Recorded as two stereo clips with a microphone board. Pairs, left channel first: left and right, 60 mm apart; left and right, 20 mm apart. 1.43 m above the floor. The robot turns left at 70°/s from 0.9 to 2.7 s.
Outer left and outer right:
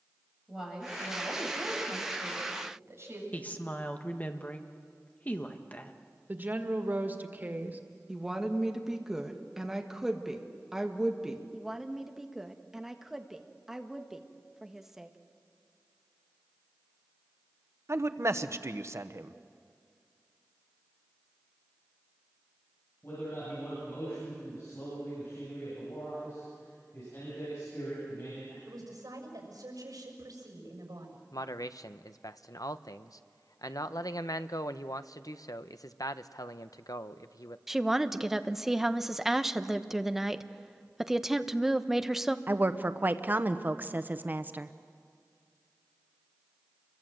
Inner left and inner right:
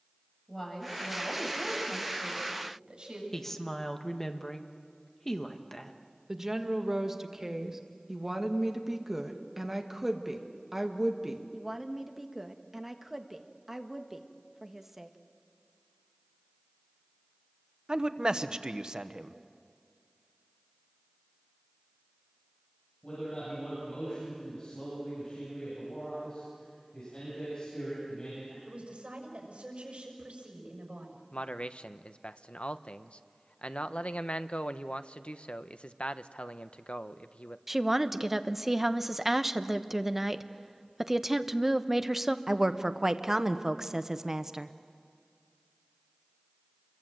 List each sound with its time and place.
0.5 s a woman speaking: 5° right, 7.5 m; by 3.2 s 135° right, 7.5 m
3.3 s a woman speaking: 25° left (ahead or behind), 1.6 m
6.3 s a woman speaking: 30° right (ahead or behind), 1.7 m
8.1 s a woman speaking: 10° right (ahead or behind), 2 m
11.5 s a woman speaking: 10° right (ahead or behind), 1.6 m
17.9 s a man speaking: 45° right (ahead or behind), 1.0 m
23.0 s a man speaking: 45° left (ahead or behind), 9.5 m
28.6 s a woman speaking: 90° right, 6.5 m
31.3 s a man speaking: 70° left (ahead or behind), 0.8 m
37.7 s a woman speaking: 5° right (ahead or behind), 0.9 m
42.5 s a woman speaking: 30° right (ahead or behind), 0.9 m